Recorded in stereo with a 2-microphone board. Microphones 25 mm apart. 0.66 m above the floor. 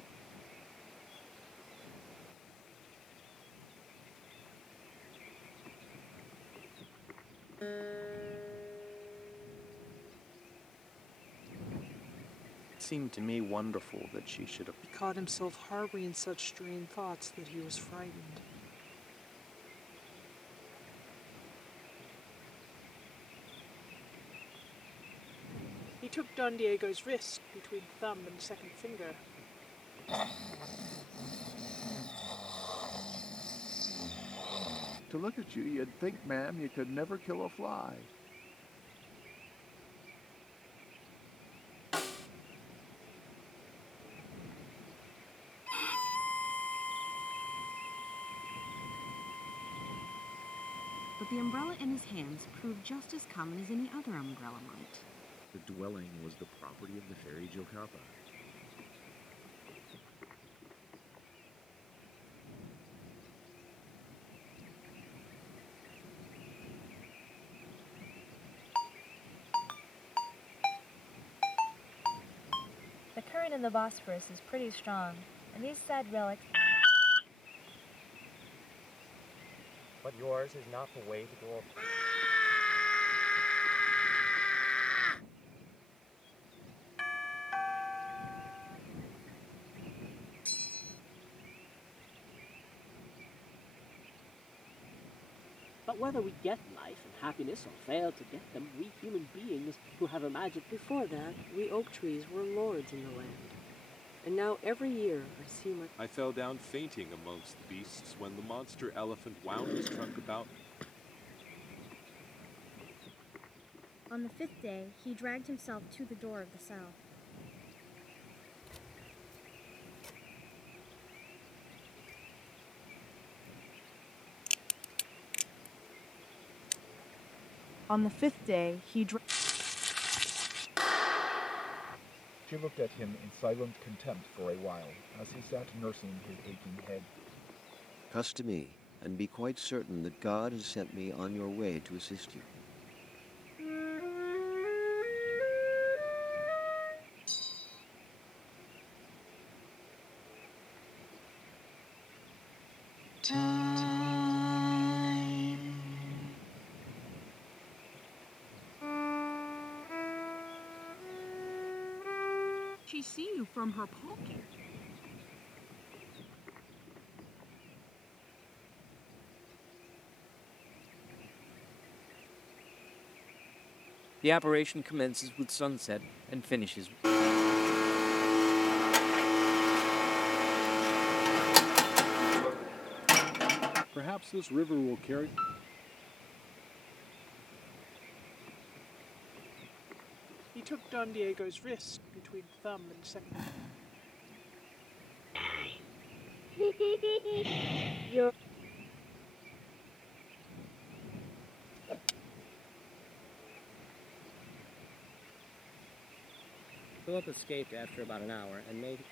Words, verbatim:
It seemed to me wonderful that she should have... He caught himself harboring such strange thoughts that he was frightened. He took Don Diego's wrist between thumb and second finger. To look at you, you'd think, ma'am, you could never kill a fly. But the umbrella in his hands proved just as common as any other umbrella might. The dwelling was the property of the fairy Jocapa. The current in the Bosphorus is pretty strong, and these sad relics... But yours is not the way to go... But whether we get life and happiness or fail to get them, we human beings who have imagined... Before that, we oak trees were lords in the land. And now every year I see my... I fell down fainting amongst the beasts when the monster elephant wound his trunk about me. On the fifth day, he dragged himself to the door of the cell. On the fifth day, he dra- She looked at him in silent contempt for a while, as he sat nursing his aching head. Trust to me, and be quite certain that God has sent me on your way to assist you. She see you from her pocket. The apparition commences with sunset and finishes. Perhaps this river will carry... He took Don Diego's wrist between thumb and second. You're... Philip escaped after about an hour and made...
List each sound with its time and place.
7.6 s a guitar: 75° left (ahead or behind)
12.8 s a man speaking: 20° left (ahead or behind)
14.8 s a woman speaking: 25° left (ahead or behind)
26.0 s a woman speaking: 10° left (ahead or behind)
30.1 s snoring: 35° left (ahead or behind)
35.1 s a man speaking: 35° left (ahead or behind)
41.9 s a snare drum: centre (ahead or behind)
45.7 s a violin: 80° left
51.2 s a woman speaking: 55° left (ahead or behind)
55.5 s a man speaking: 40° left (ahead or behind)
68.8 s a ringtone: 55° left (ahead or behind)
73.2 s a woman speaking: 70° left (ahead or behind)
76.5 s an alarm: 55° left (ahead or behind)
80.0 s a man speaking: 5° left (ahead or behind)
81.8 s a scream: 35° left (ahead or behind)
87.0 s a doorbell: 10° left (ahead or behind)
90.5 s a bell: 80° left
95.9 s a man speaking: 60° left (ahead or behind)
100.7 s a woman speaking: 45° left (ahead or behind)
106.0 s a man speaking: 15° left (ahead or behind)
109.5 s a drawer: 55° left (ahead or behind)
114.1 s a woman speaking: 15° left (ahead or behind)
118.6 s keys jangling: 20° left (ahead or behind)
124.5 s a crack: 40° left (ahead or behind)
127.9 s a woman speaking: 25° right (ahead or behind)
129.3 s crumpling: 5° left (ahead or behind)
130.8 s a clap: 15° right (ahead or behind)
132.5 s a man speaking: 75° left (ahead or behind)
138.1 s a man speaking: 20° right (ahead or behind)
143.6 s a flute: 65° left (ahead or behind)
147.3 s a bell: 65° left (ahead or behind)
153.2 s singing: 40° left (ahead or behind)
158.8 s a violin: 75° left (ahead or behind)
162.9 s a woman speaking: 35° left (ahead or behind)
174.2 s a man speaking: 10° right (ahead or behind)
177.0 s a blender: 5° right (ahead or behind)
183.9 s a man speaking: 10° left (ahead or behind)
185.4 s a piano: 20° right (ahead or behind)
190.6 s a woman speaking: 15° right (ahead or behind)
193.3 s an explosion: 5° right (ahead or behind)
195.3 s a child speaking: 25° right (ahead or behind)
197.3 s a door slam: 10° left (ahead or behind)
201.8 s a whoosh: 50° left (ahead or behind)
207.1 s a man speaking: 85° left